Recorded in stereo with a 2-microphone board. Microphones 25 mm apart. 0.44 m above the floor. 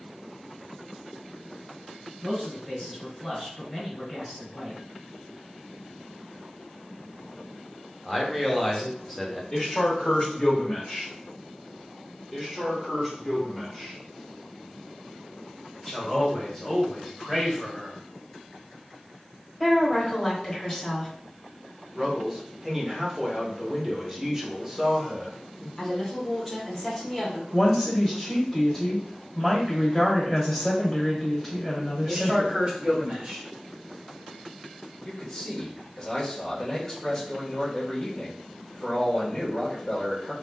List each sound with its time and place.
2.2 s a man speaking: 5° left (ahead or behind), 1.7 m
8.1 s a man speaking: 5° right (ahead or behind), 0.8 m
9.5 s a man speaking: 30° left (ahead or behind), 1.3 m
12.3 s a man speaking: 5° right (ahead or behind), 1.0 m
15.9 s a man speaking: 5° left (ahead or behind), 1.4 m
19.6 s a woman speaking: 15° left (ahead or behind), 1.5 m
21.9 s a man speaking: 20° right (ahead or behind), 0.8 m
25.8 s a woman speaking: 5° left (ahead or behind), 0.8 m
27.5 s a woman speaking: 10° left (ahead or behind), 1.6 m
32.1 s a man speaking: 40° right (ahead or behind), 1.0 m
35.0 s a man speaking: 20° left (ahead or behind), 1.2 m